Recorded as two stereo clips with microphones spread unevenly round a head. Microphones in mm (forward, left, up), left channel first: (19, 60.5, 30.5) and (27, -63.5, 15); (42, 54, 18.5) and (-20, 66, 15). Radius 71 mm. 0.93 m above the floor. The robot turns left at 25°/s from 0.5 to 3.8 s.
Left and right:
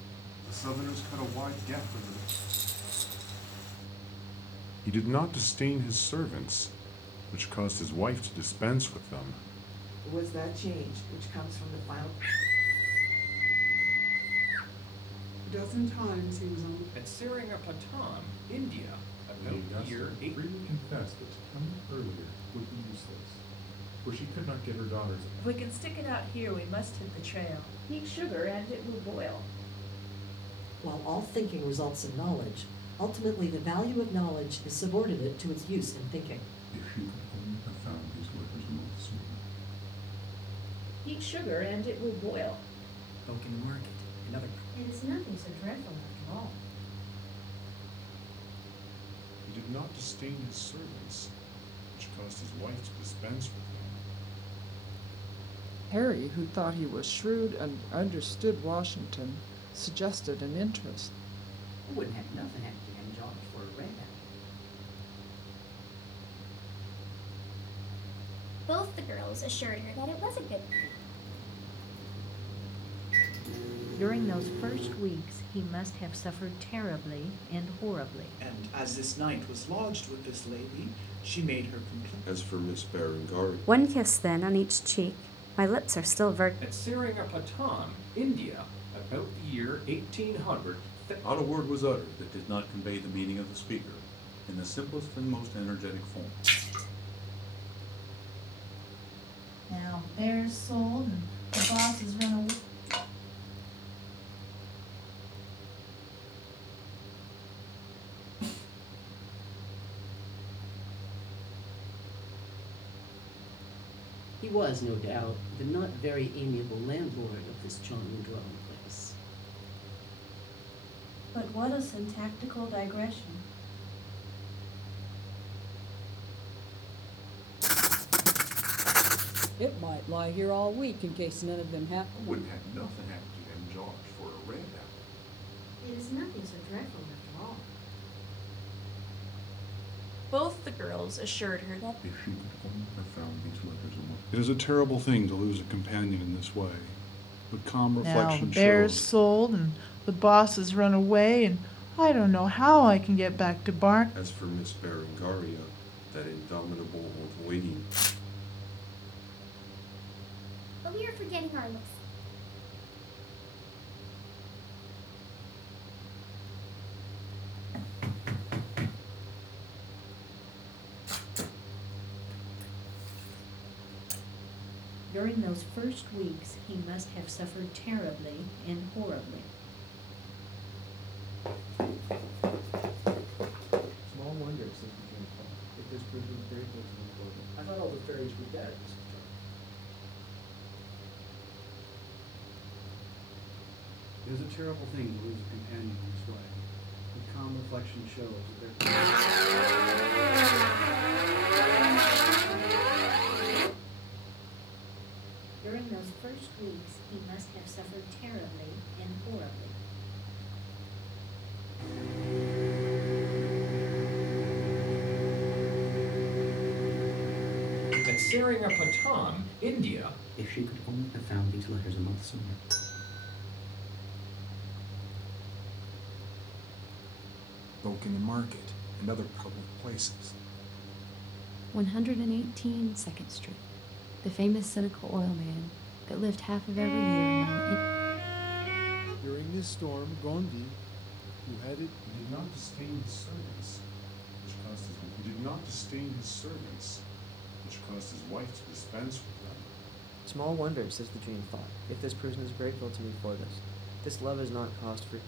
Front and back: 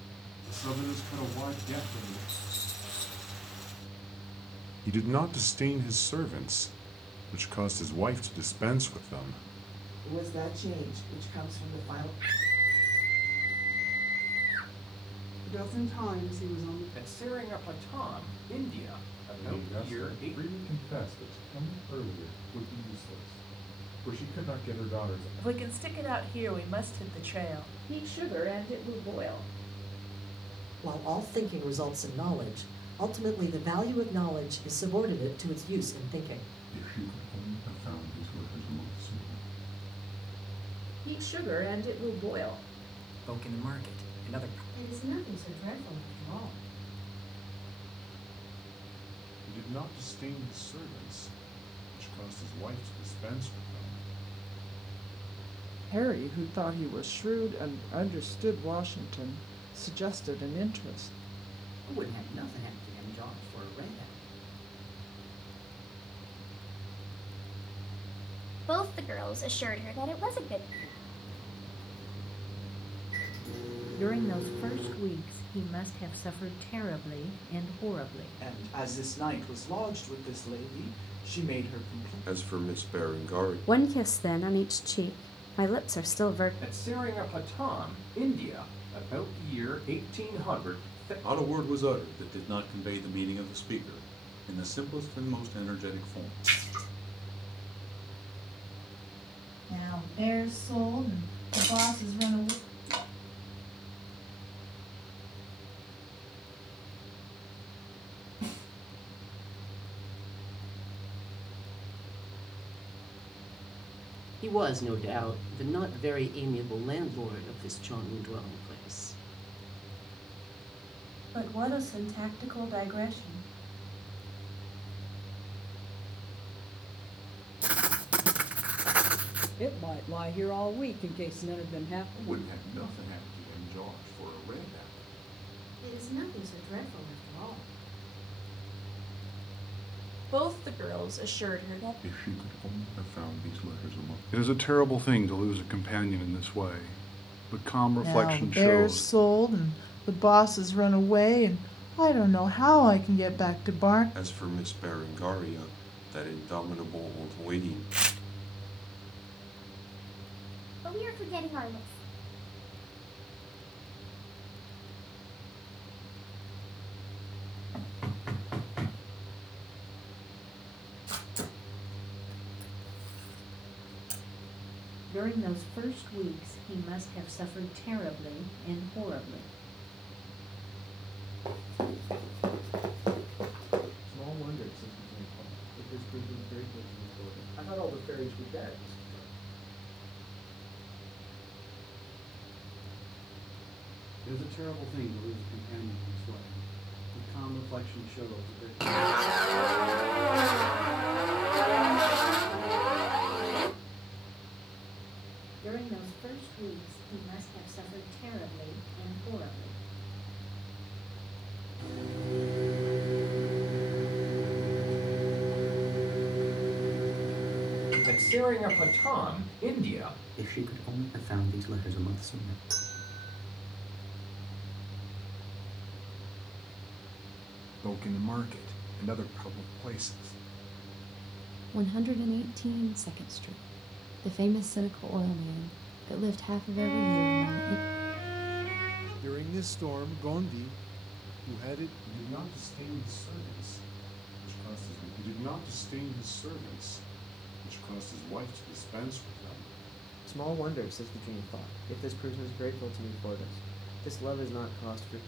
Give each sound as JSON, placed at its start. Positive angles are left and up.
{"t": 0.5, "sound": "a man speaking", "azimuth_deg": 15, "distance_m": 2.5}
{"t": 2.3, "sound": "a rattle", "azimuth_deg": -70, "distance_m": 2.5}
{"t": 4.8, "sound": "a man speaking", "azimuth_deg": 170, "distance_m": 0.7}
{"t": 10.1, "sound": "a woman speaking", "azimuth_deg": 180, "distance_m": 2.0}
{"t": 12.2, "sound": "a scream", "azimuth_deg": 170, "distance_m": 1.3}
{"t": 15.5, "sound": "a woman speaking", "azimuth_deg": -95, "distance_m": 2.0}
{"t": 16.9, "sound": "a man speaking", "azimuth_deg": -100, "distance_m": 2.0}
{"t": 19.4, "sound": "a man speaking", "azimuth_deg": -80, "distance_m": 1.8}
{"t": 25.4, "sound": "a woman speaking", "azimuth_deg": 110, "distance_m": 2.0}
{"t": 27.9, "sound": "a woman speaking", "azimuth_deg": -175, "distance_m": 2.0}
{"t": 30.8, "sound": "a man speaking", "azimuth_deg": 150, "distance_m": 2.0}
{"t": 36.7, "sound": "a man speaking", "azimuth_deg": -135, "distance_m": 4.0}
{"t": 41.0, "sound": "a woman speaking", "azimuth_deg": 140, "distance_m": 4.0}
{"t": 43.3, "sound": "a man speaking", "azimuth_deg": 85, "distance_m": 1.7}
{"t": 44.7, "sound": "a woman speaking", "azimuth_deg": -160, "distance_m": 4.5}
{"t": 49.5, "sound": "a man speaking", "azimuth_deg": -110, "distance_m": 1.3}
{"t": 55.9, "sound": "a woman speaking", "azimuth_deg": -140, "distance_m": 0.6}
{"t": 61.9, "sound": "a man speaking", "azimuth_deg": 160, "distance_m": 2.5}
{"t": 68.7, "sound": "a woman speaking", "azimuth_deg": 60, "distance_m": 1.6}
{"t": 70.7, "sound": "a microwave", "azimuth_deg": -135, "distance_m": 1.7}
{"t": 74.0, "sound": "a woman speaking", "azimuth_deg": 5, "distance_m": 0.8}
{"t": 78.4, "sound": "a woman speaking", "azimuth_deg": -75, "distance_m": 2.5}
{"t": 82.3, "sound": "a man speaking", "azimuth_deg": 120, "distance_m": 1.6}
{"t": 83.7, "sound": "a woman speaking", "azimuth_deg": -25, "distance_m": 0.6}
{"t": 86.6, "sound": "a man speaking", "azimuth_deg": -120, "distance_m": 2.5}
{"t": 91.2, "sound": "a man speaking", "azimuth_deg": 165, "distance_m": 1.7}
{"t": 96.4, "sound": "a splash", "azimuth_deg": -135, "distance_m": 2.5}
{"t": 99.7, "sound": "a woman speaking", "azimuth_deg": -150, "distance_m": 5.0}
{"t": 101.5, "sound": "crushing", "azimuth_deg": 180, "distance_m": 2.0}
{"t": 108.4, "sound": "a snare drum", "azimuth_deg": -140, "distance_m": 4.5}
{"t": 114.4, "sound": "a woman speaking", "azimuth_deg": 90, "distance_m": 1.7}
{"t": 121.3, "sound": "a woman speaking", "azimuth_deg": 150, "distance_m": 4.0}
{"t": 127.6, "sound": "writing", "azimuth_deg": -165, "distance_m": 0.5}
{"t": 129.6, "sound": "a woman speaking", "azimuth_deg": -85, "distance_m": 0.8}
{"t": 132.1, "sound": "a man speaking", "azimuth_deg": -175, "distance_m": 3.5}
{"t": 135.8, "sound": "a woman speaking", "azimuth_deg": 160, "distance_m": 3.0}
{"t": 140.3, "sound": "a woman speaking", "azimuth_deg": -170, "distance_m": 1.1}
{"t": 142.0, "sound": "a man speaking", "azimuth_deg": 100, "distance_m": 1.1}
{"t": 144.3, "sound": "a man speaking", "azimuth_deg": 55, "distance_m": 0.9}
{"t": 148.0, "sound": "a woman speaking", "azimuth_deg": 10, "distance_m": 0.7}
{"t": 154.2, "sound": "a man speaking", "azimuth_deg": 90, "distance_m": 1.9}
{"t": 157.9, "sound": "tearing paper", "azimuth_deg": 120, "distance_m": 0.8}
{"t": 160.8, "sound": "a woman speaking", "azimuth_deg": -120, "distance_m": 1.7}
{"t": 167.7, "sound": "knocking", "azimuth_deg": -100, "distance_m": 1.3}
{"t": 171.1, "sound": "a camera shutter", "azimuth_deg": -155, "distance_m": 4.5}
{"t": 175.1, "sound": "a woman speaking", "azimuth_deg": -125, "distance_m": 1.5}
{"t": 181.4, "sound": "running footsteps", "azimuth_deg": -175, "distance_m": 2.5}
{"t": 184.1, "sound": "a man speaking", "azimuth_deg": -80, "distance_m": 1.7}
{"t": 187.6, "sound": "a man speaking", "azimuth_deg": -120, "distance_m": 3.0}
{"t": 194.2, "sound": "a man speaking", "azimuth_deg": -105, "distance_m": 2.0}
{"t": 198.8, "sound": "a zipper", "azimuth_deg": -100, "distance_m": 1.1}
{"t": 205.6, "sound": "a woman speaking", "azimuth_deg": -115, "distance_m": 3.0}
{"t": 211.8, "sound": "a microwave", "azimuth_deg": -170, "distance_m": 2.5}
{"t": 218.1, "sound": "a man speaking", "azimuth_deg": -120, "distance_m": 3.5}
{"t": 220.4, "sound": "a man speaking", "azimuth_deg": 140, "distance_m": 2.5}
{"t": 222.7, "sound": "a bell", "azimuth_deg": 180, "distance_m": 3.0}
{"t": 227.8, "sound": "a man speaking", "azimuth_deg": -125, "distance_m": 1.2}
{"t": 231.7, "sound": "a woman speaking", "azimuth_deg": -175, "distance_m": 0.8}
{"t": 236.8, "sound": "a violin", "azimuth_deg": -150, "distance_m": 4.5}
{"t": 239.2, "sound": "a man speaking", "azimuth_deg": 155, "distance_m": 0.5}
{"t": 242.1, "sound": "a man speaking", "azimuth_deg": -155, "distance_m": 4.5}
{"t": 245.2, "sound": "a man speaking", "azimuth_deg": -150, "distance_m": 4.0}
{"t": 250.3, "sound": "a man speaking", "azimuth_deg": -45, "distance_m": 0.9}